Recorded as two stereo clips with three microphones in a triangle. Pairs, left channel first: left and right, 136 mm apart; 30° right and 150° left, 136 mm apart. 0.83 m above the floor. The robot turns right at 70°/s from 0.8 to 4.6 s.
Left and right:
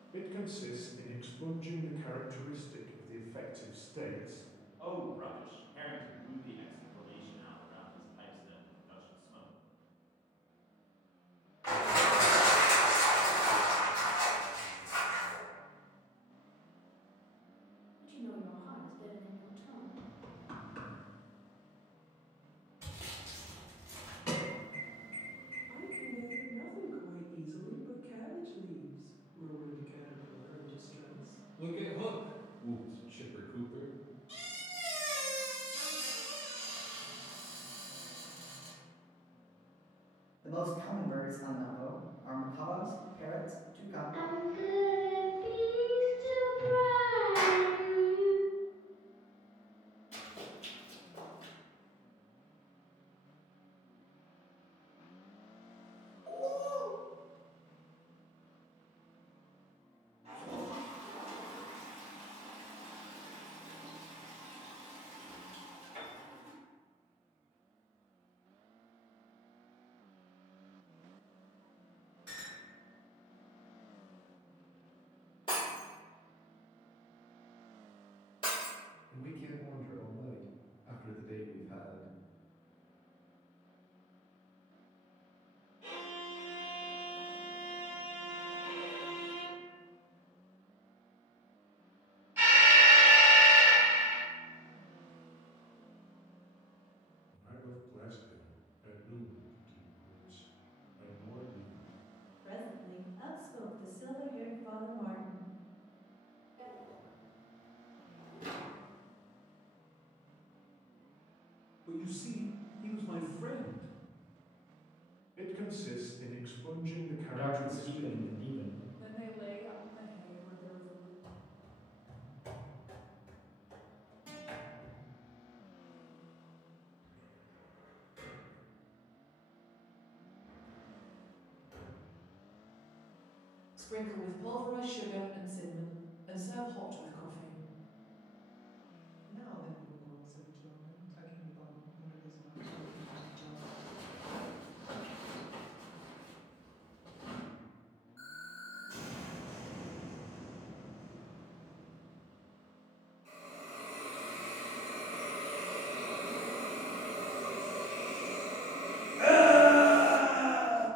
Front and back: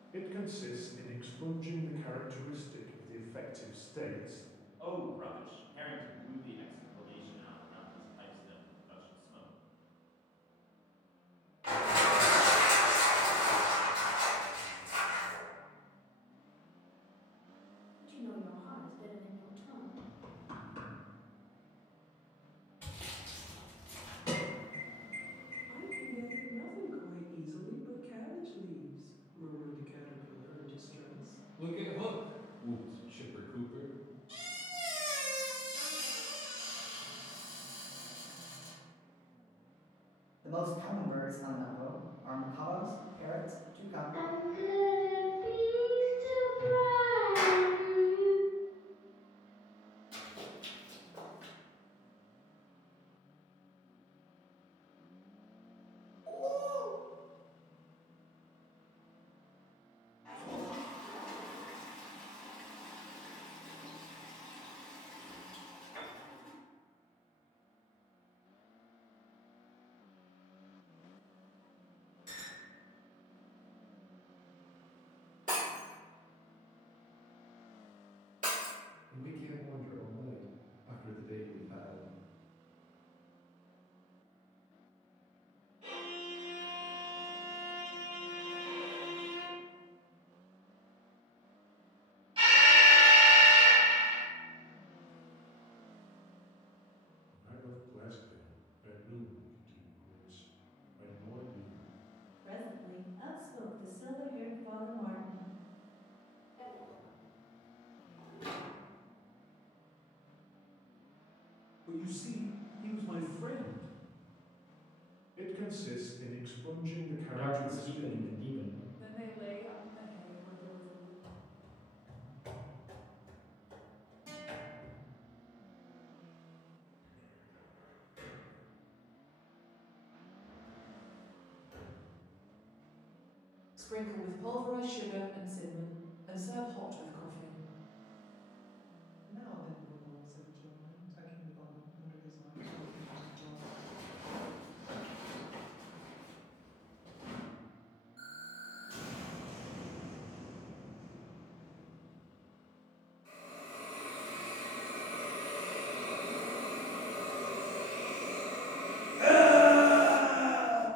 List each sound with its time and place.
0.1 s a man speaking: 45° left, 0.7 m; by 4.4 s 60° right, 0.7 m
4.8 s a man speaking: 170° right, 1.1 m
11.6 s crushing: 150° left, 1.7 m
18.0 s a woman speaking: 105° left, 1.0 m
20.0 s knocking: straight behind, 1.3 m
22.8 s sawing: 80° right, 0.7 m
24.3 s an alarm: 25° left, 1.2 m
25.7 s a woman speaking: 140° right, 0.9 m
31.6 s a man speaking: 95° left, 1.2 m
34.3 s a squeak: 115° left, 1.6 m
40.4 s a man speaking: 120° left, 1.6 m
44.1 s singing: 175° right, 0.5 m
47.4 s a clap: 45° left, 0.9 m
50.1 s running footsteps: 115° left, 1.6 m; by 51.5 s 75° left, 1.0 m
56.3 s a bird: 20° left, 0.8 m
60.2 s a toilet flushing: 110° right, 0.8 m
66.0 s a piano: 95° left, 1.1 m
72.3 s a clink: 170° left, 1.8 m
75.5 s breaking glass: 140° left, 1.4 m
79.1 s a man speaking: 160° left, 1.9 m
85.8 s a violin: 125° left, 1.6 m
92.4 s an alarm: 165° right, 0.9 m
97.3 s a man speaking: 160° left, 2.0 m
102.4 s a woman speaking: 150° left, 1.6 m
106.6 s a drawer: 85° right, 0.8 m
111.8 s a man speaking: 95° left, 1.2 m
115.4 s a man speaking: 165° left, 1.8 m
117.3 s a man speaking: 80° left, 1.1 m
119.0 s a woman speaking: 30° left, 0.6 m
121.2 s running footsteps: 50° right, 1.0 m; by 125.0 s 175° left, 1.9 m
124.3 s a guitar: 165° right, 1.2 m
127.0 s a cupboard door: 175° right, 1.1 m
133.8 s a woman speaking: 90° left, 1.0 m
139.3 s a woman speaking: 170° left, 0.8 m
142.6 s a zipper: 140° left, 1.2 m
148.2 s an explosion: 150° left, 0.6 m
153.2 s a hiss: 80° right, 1.0 m
159.2 s a shout: 160° left, 1.8 m